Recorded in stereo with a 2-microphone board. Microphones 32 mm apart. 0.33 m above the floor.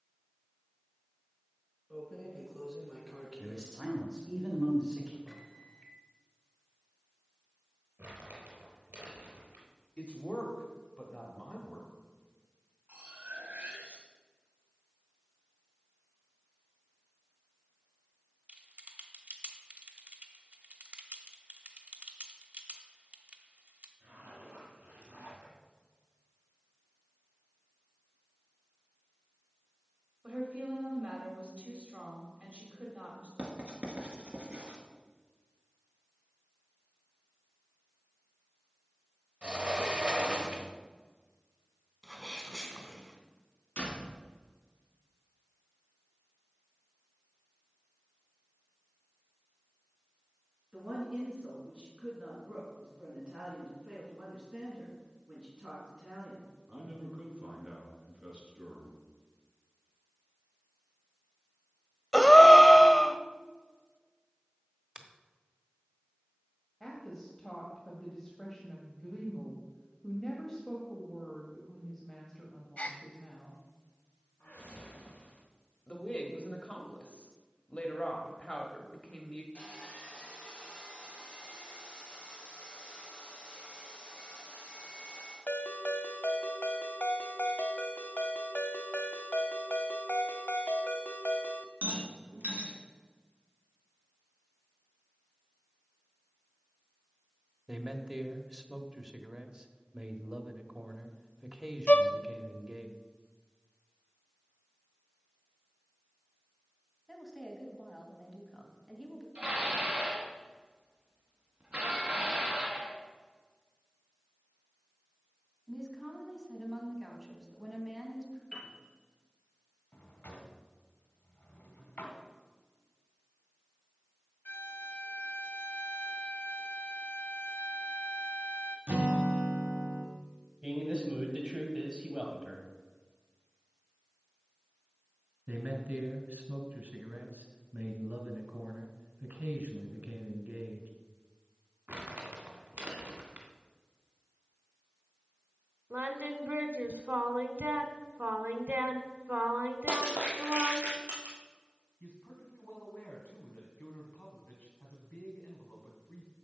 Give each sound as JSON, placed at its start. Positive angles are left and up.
{"t": 1.9, "sound": "keys jangling", "side_deg": 10, "distance_m": 3.0}
{"t": 3.4, "sound": "a man speaking", "side_deg": -20, "distance_m": 1.5}
{"t": 5.3, "sound": "a microwave", "side_deg": 20, "distance_m": 1.1}
{"t": 8.0, "sound": "crumpling", "side_deg": -70, "distance_m": 4.0}
{"t": 10.0, "sound": "a man speaking", "side_deg": 35, "distance_m": 1.3}
{"t": 12.9, "sound": "cutlery clinking", "side_deg": -70, "distance_m": 1.7}
{"t": 18.5, "sound": "typing on a keyboard", "side_deg": -50, "distance_m": 0.9}
{"t": 24.0, "sound": "a zipper", "side_deg": -80, "distance_m": 3.5}
{"t": 30.2, "sound": "a woman speaking", "side_deg": -40, "distance_m": 1.9}
{"t": 33.4, "sound": "writing", "side_deg": -45, "distance_m": 2.0}
{"t": 39.4, "sound": "a sliding door", "side_deg": -35, "distance_m": 1.2}
{"t": 42.0, "sound": "a sneeze", "side_deg": 20, "distance_m": 1.3}
{"t": 43.8, "sound": "a door slam", "side_deg": 35, "distance_m": 3.5}
{"t": 50.7, "sound": "a woman speaking", "side_deg": -35, "distance_m": 3.5}
{"t": 56.7, "sound": "a man speaking", "side_deg": -35, "distance_m": 3.5}
{"t": 62.1, "sound": "a gasp", "side_deg": 20, "distance_m": 0.6}
{"t": 65.0, "sound": "a finger snap", "side_deg": -20, "distance_m": 1.2}
{"t": 66.8, "sound": "a woman speaking", "side_deg": 10, "distance_m": 1.5}
{"t": 72.8, "sound": "a gasp", "side_deg": 50, "distance_m": 1.1}
{"t": 74.4, "sound": "a whoosh", "side_deg": 70, "distance_m": 3.0}
{"t": 75.9, "sound": "a woman speaking", "side_deg": 40, "distance_m": 1.1}
{"t": 79.5, "sound": "sawing", "side_deg": 40, "distance_m": 3.0}
{"t": 85.5, "sound": "a ringtone", "side_deg": 65, "distance_m": 0.7}
{"t": 91.8, "sound": "a rattle", "side_deg": -65, "distance_m": 2.5}
{"t": 97.7, "sound": "a man speaking", "side_deg": -25, "distance_m": 1.0}
{"t": 101.9, "sound": "a violin", "side_deg": 55, "distance_m": 0.6}
{"t": 107.1, "sound": "a woman speaking", "side_deg": 10, "distance_m": 2.0}
{"t": 109.3, "sound": "dishes clattering", "side_deg": -45, "distance_m": 2.5}
{"t": 115.7, "sound": "a woman speaking", "side_deg": 0, "distance_m": 2.5}
{"t": 118.5, "sound": "a piano", "side_deg": 5, "distance_m": 3.0}
{"t": 119.9, "sound": "a drawer", "side_deg": 70, "distance_m": 1.7}
{"t": 124.5, "sound": "a violin", "side_deg": 70, "distance_m": 0.7}
{"t": 128.9, "sound": "a guitar", "side_deg": -60, "distance_m": 1.5}
{"t": 130.6, "sound": "a man speaking", "side_deg": -35, "distance_m": 1.6}
{"t": 135.5, "sound": "a man speaking", "side_deg": -55, "distance_m": 1.8}
{"t": 141.9, "sound": "crumpling", "side_deg": -65, "distance_m": 1.8}
{"t": 145.9, "sound": "singing", "side_deg": -60, "distance_m": 0.8}
{"t": 149.9, "sound": "crushing", "side_deg": -70, "distance_m": 3.0}
{"t": 152.0, "sound": "a man speaking", "side_deg": 65, "distance_m": 2.5}